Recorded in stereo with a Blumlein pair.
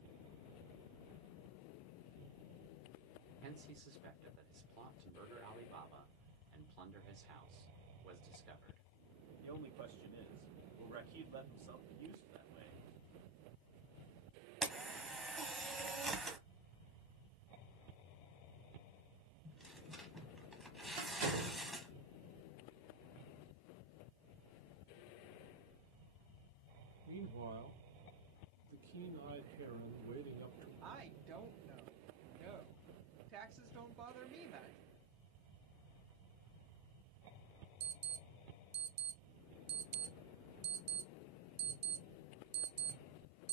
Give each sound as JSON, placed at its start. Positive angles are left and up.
{"t": 3.4, "sound": "a man speaking", "azimuth_deg": -45, "distance_m": 1.7}
{"t": 9.4, "sound": "a man speaking", "azimuth_deg": -60, "distance_m": 1.4}
{"t": 14.6, "sound": "a camera shutter", "azimuth_deg": -15, "distance_m": 1.3}
{"t": 19.4, "sound": "tearing paper", "azimuth_deg": -10, "distance_m": 1.2}
{"t": 21.0, "sound": "a door slam", "azimuth_deg": -55, "distance_m": 1.8}
{"t": 27.1, "sound": "a man speaking", "azimuth_deg": -65, "distance_m": 0.8}
{"t": 30.8, "sound": "a woman speaking", "azimuth_deg": -35, "distance_m": 0.8}
{"t": 37.8, "sound": "an alarm", "azimuth_deg": -40, "distance_m": 1.0}